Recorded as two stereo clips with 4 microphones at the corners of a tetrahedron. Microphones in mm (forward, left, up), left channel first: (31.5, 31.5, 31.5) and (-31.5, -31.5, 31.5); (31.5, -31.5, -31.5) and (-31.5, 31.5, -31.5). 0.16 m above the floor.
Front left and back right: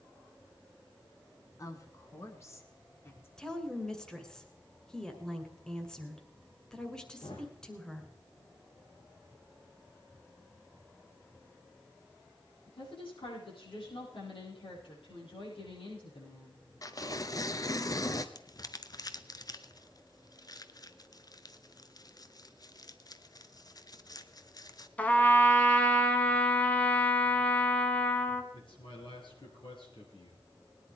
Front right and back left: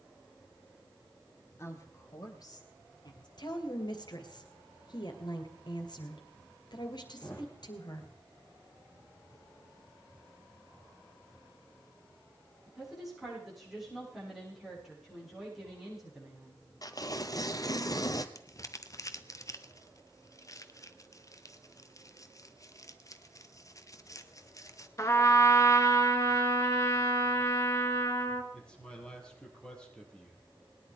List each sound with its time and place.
1.6 s a woman speaking: 5° left, 1.6 m; by 3.3 s 15° right, 2.5 m
3.4 s a woman speaking: 35° right, 2 m
7.2 s a thud: 25° left, 4.5 m
12.7 s a woman speaking: 45° left, 7.5 m
16.8 s tearing paper: straight ahead, 0.9 m
18.4 s crumpling: 5° left, 0.8 m
25.0 s a trumpet: 20° right, 1.5 m
28.5 s a man speaking: 35° left, 4 m